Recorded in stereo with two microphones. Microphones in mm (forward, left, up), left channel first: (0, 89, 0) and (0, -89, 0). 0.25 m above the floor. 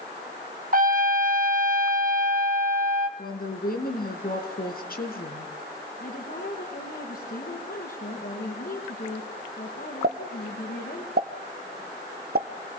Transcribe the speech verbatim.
When the women have brought forth children, I desire that I may receive a punishment that is meet to death, for I also may be revenged.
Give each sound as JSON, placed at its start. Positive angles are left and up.
{"t": 0.7, "sound": "a trumpet", "side_deg": -55, "distance_m": 2.0}
{"t": 3.2, "sound": "a woman speaking", "side_deg": 55, "distance_m": 3.0}
{"t": 6.0, "sound": "a woman speaking", "side_deg": 75, "distance_m": 5.0}
{"t": 10.0, "sound": "a pop", "side_deg": -60, "distance_m": 1.0}